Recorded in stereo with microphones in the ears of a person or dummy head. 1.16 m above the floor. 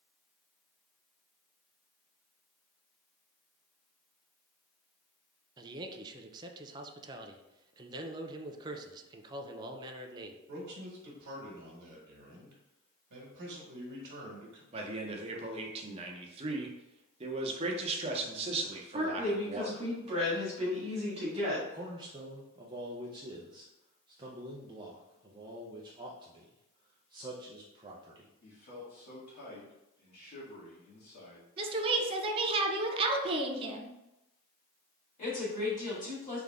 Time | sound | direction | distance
5.6 | a man speaking | 25° right (ahead or behind) | 0.5 m
10.5 | a man speaking | 65° right (ahead or behind) | 1.5 m
14.7 | a man speaking | 35° right (ahead or behind) | 0.8 m
18.9 | a woman speaking | 30° right (ahead or behind) | 1.6 m
21.7 | a man speaking | 25° right (ahead or behind) | 0.7 m
28.4 | a man speaking | 45° left (ahead or behind) | 2 m
31.6 | a woman speaking | 25° right (ahead or behind) | 0.7 m
35.2 | a woman speaking | 45° left (ahead or behind) | 2.5 m